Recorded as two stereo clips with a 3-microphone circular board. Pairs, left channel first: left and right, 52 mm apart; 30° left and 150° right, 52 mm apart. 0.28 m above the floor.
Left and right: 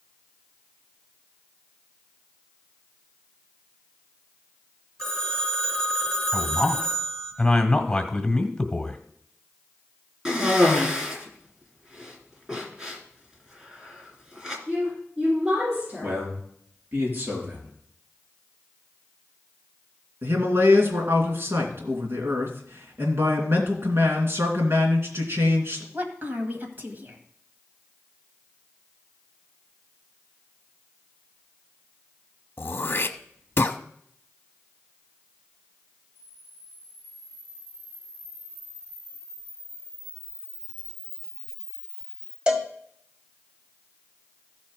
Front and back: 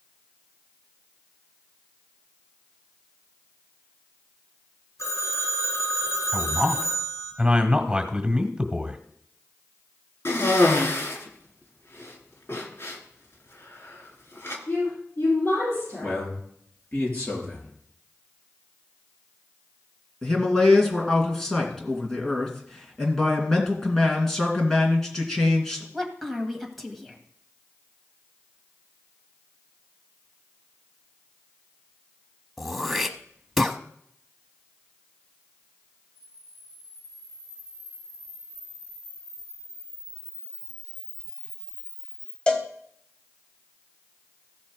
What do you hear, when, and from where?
5.0 s a phone ringing: 10° left, 3 m
6.3 s a man speaking: 155° left, 1.6 m
10.2 s a cough: 10° right, 3 m
14.7 s a woman speaking: 10° right, 7.5 m
16.0 s a man speaking: 35° right, 5.5 m
20.2 s a man speaking: 50° right, 2.5 m
25.9 s a woman speaking: 60° right, 1.6 m
32.6 s throat clearing: 125° left, 0.9 m
36.1 s a camera shutter: straight ahead, 7.5 m
42.5 s a cowbell: 30° right, 1.1 m